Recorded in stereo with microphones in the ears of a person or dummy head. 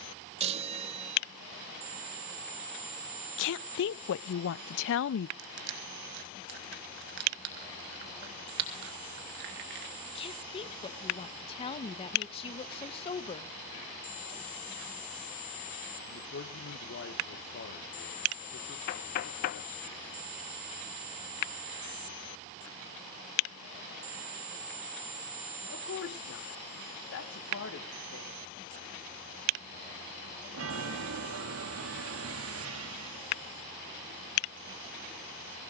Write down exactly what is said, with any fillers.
Can't think what you want to tell me. Can't think what you want to tell me that makes you look so sober. The clergyman's wife was sorry. Of course not. That's a part of the thing.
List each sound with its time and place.
0.4 s a chime: 35° right (ahead or behind), 0.7 m
3.4 s a woman speaking: 70° left (ahead or behind), 0.6 m
5.4 s crushing: 60° right (ahead or behind), 2.5 m
10.2 s a woman speaking: 35° left (ahead or behind), 1.1 m
16.1 s a man speaking: 60° left (ahead or behind), 1.7 m
18.9 s knocking: 50° left (ahead or behind), 0.7 m
25.7 s a woman speaking: 70° left (ahead or behind), 3 m
30.5 s a chime: 80° right, 1.8 m